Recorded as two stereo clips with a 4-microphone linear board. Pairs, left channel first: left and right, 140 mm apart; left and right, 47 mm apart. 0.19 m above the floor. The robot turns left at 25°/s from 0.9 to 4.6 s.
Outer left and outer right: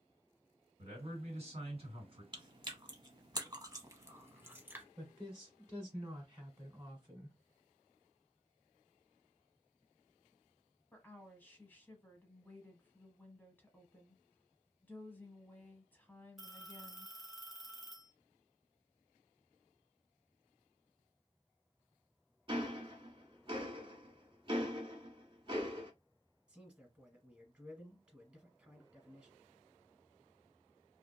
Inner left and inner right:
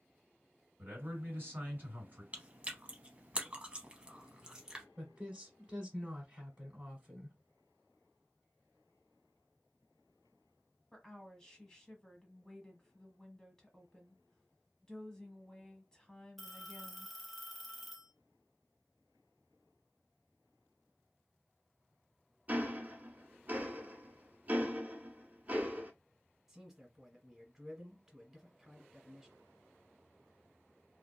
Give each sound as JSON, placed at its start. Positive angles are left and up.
{"t": 0.8, "sound": "a man speaking", "azimuth_deg": -85, "distance_m": 2.5}
{"t": 2.3, "sound": "chewing", "side_deg": -35, "distance_m": 0.7}
{"t": 5.0, "sound": "a woman speaking", "side_deg": -20, "distance_m": 1.2}
{"t": 10.9, "sound": "a woman speaking", "side_deg": 15, "distance_m": 1.0}
{"t": 16.4, "sound": "a phone ringing", "side_deg": 0, "distance_m": 1.0}
{"t": 22.5, "sound": "ticking", "side_deg": -40, "distance_m": 0.8}
{"t": 26.5, "sound": "a man speaking", "side_deg": -5, "distance_m": 1.5}